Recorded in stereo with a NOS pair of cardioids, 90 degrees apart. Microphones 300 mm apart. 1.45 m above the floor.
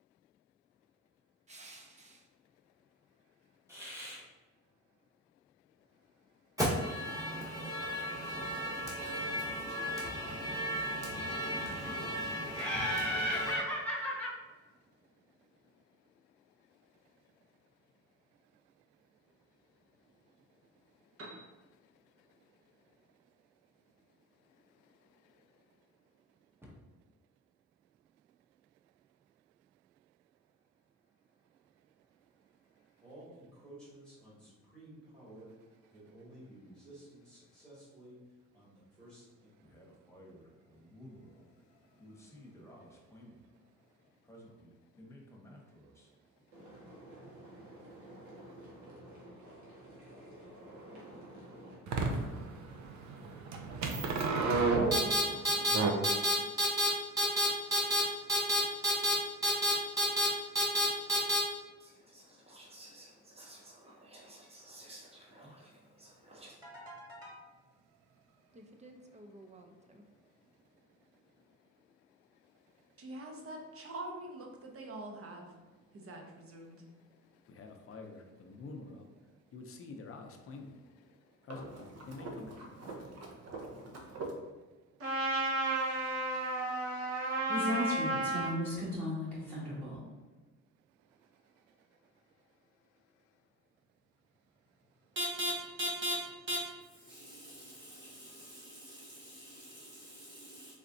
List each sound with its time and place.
1.5 s crushing: 25° right, 0.5 m
3.7 s a hiss: 10° right, 1.6 m
6.6 s an alarm: 10° right, 1.2 m
12.6 s laughter: 5° left, 1.2 m
21.2 s a piano: 50° right, 1.2 m
26.6 s a cupboard door: 5° right, 0.8 m
33.0 s a man speaking: 25° right, 1.9 m
39.6 s a man speaking: 10° left, 1.2 m
46.5 s boiling: 70° right, 1.5 m
51.9 s a door slam: 70° right, 0.6 m
54.9 s an alarm: 10° right, 1.8 m
61.8 s whispering: 20° right, 0.8 m
66.6 s a ringtone: 15° right, 1.7 m
68.5 s a woman speaking: 25° right, 0.5 m
73.0 s a woman speaking: 50° right, 0.9 m
77.5 s a man speaking: 45° left, 0.6 m
81.5 s breathing: 55° right, 0.8 m
85.0 s a trumpet: 50° right, 1.2 m
87.5 s a woman speaking: 30° right, 1.7 m
95.2 s an alarm: 40° right, 1.1 m
96.8 s a running tap: 15° right, 1.5 m